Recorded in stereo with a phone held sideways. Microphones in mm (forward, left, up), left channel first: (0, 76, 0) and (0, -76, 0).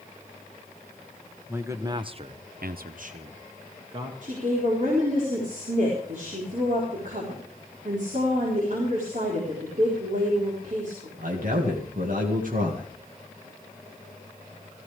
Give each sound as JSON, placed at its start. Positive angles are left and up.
{"t": 1.5, "sound": "a man speaking", "side_deg": -15, "distance_m": 1.5}
{"t": 4.2, "sound": "a woman speaking", "side_deg": -60, "distance_m": 4.0}
{"t": 11.2, "sound": "a man speaking", "side_deg": -65, "distance_m": 2.0}